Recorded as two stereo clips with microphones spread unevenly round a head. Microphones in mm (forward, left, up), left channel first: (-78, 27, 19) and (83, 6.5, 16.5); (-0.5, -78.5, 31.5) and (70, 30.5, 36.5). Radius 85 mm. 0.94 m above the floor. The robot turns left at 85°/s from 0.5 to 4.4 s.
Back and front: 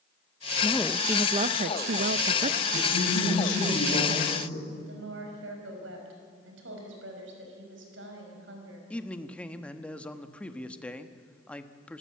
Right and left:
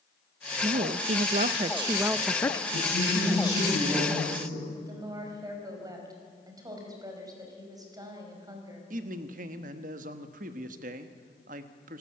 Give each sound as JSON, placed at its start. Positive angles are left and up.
{"t": 0.6, "sound": "a woman speaking", "azimuth_deg": 105, "distance_m": 0.5}
{"t": 2.7, "sound": "a woman speaking", "azimuth_deg": -125, "distance_m": 6.0}
{"t": 4.7, "sound": "a woman speaking", "azimuth_deg": -5, "distance_m": 5.5}
{"t": 8.9, "sound": "a man speaking", "azimuth_deg": 90, "distance_m": 1.1}